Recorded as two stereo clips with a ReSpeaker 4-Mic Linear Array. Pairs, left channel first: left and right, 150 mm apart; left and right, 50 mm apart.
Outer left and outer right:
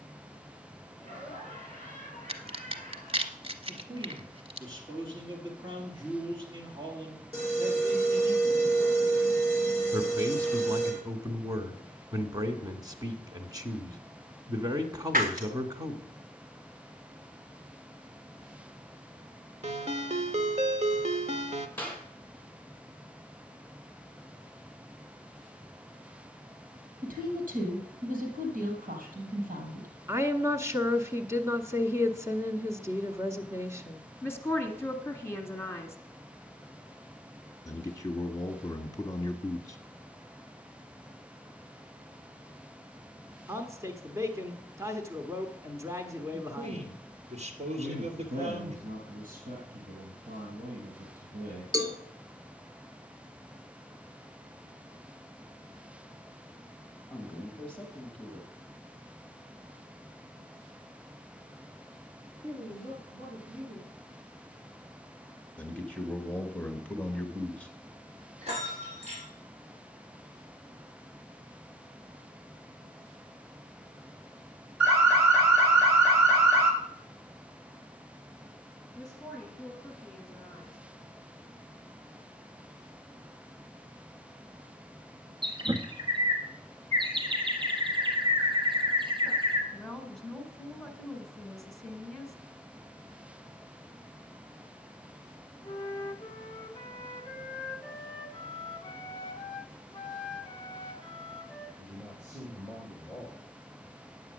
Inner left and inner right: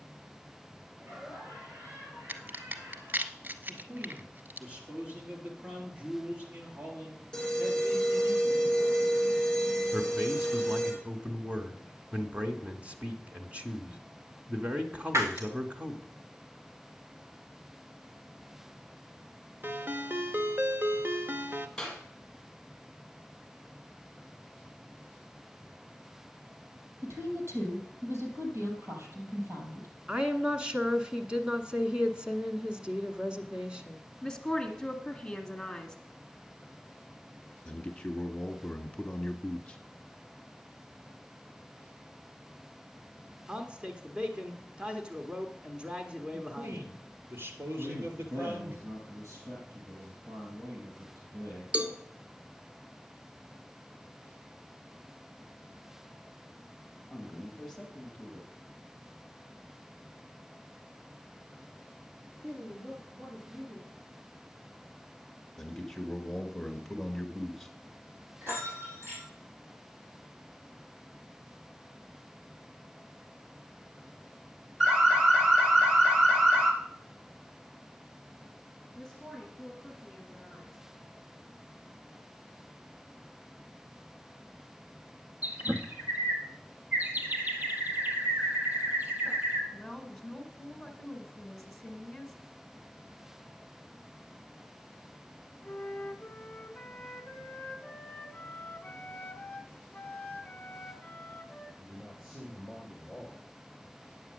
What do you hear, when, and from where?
1.0 s laughter: 50° right (ahead or behind), 3.5 m; by 3.3 s 60° right (ahead or behind), 3.5 m
2.3 s a crack: 40° right (ahead or behind), 0.9 m
3.7 s a man speaking: 25° right (ahead or behind), 3 m
7.3 s an alarm: 15° left (ahead or behind), 4 m
9.9 s a man speaking: 25° right (ahead or behind), 1.1 m
15.1 s breaking glass: 70° right (ahead or behind), 1.9 m
19.6 s a ringtone: 45° right (ahead or behind), 0.7 m
21.8 s a clap: 10° left (ahead or behind), 3 m
27.0 s a woman speaking: 70° right (ahead or behind), 3.5 m
30.1 s a woman speaking: 20° right (ahead or behind), 1.1 m
34.2 s a woman speaking: 15° left (ahead or behind), 1.7 m
37.6 s a man speaking: 25° left (ahead or behind), 1.2 m
43.5 s a man speaking: 20° right (ahead or behind), 1.0 m
46.3 s a man speaking: 50° right (ahead or behind), 2.5 m
47.8 s a man speaking: 70° right (ahead or behind), 3 m
51.7 s a cowbell: 25° right (ahead or behind), 1.4 m
57.1 s a man speaking: 5° left (ahead or behind), 3 m
62.4 s a woman speaking: 40° right (ahead or behind), 6 m
65.6 s a man speaking: 10° left (ahead or behind), 1.4 m
68.4 s a bell: 45° right (ahead or behind), 6 m
74.8 s an alarm: 5° right (ahead or behind), 3 m
79.0 s a woman speaking: 5° left (ahead or behind), 5.5 m
85.4 s a bird: 35° right (ahead or behind), 1.4 m
89.7 s a woman speaking: centre (ahead or behind), 1.2 m
95.6 s a flute: 35° left (ahead or behind), 1.0 m
101.8 s a man speaking: 10° right (ahead or behind), 2.5 m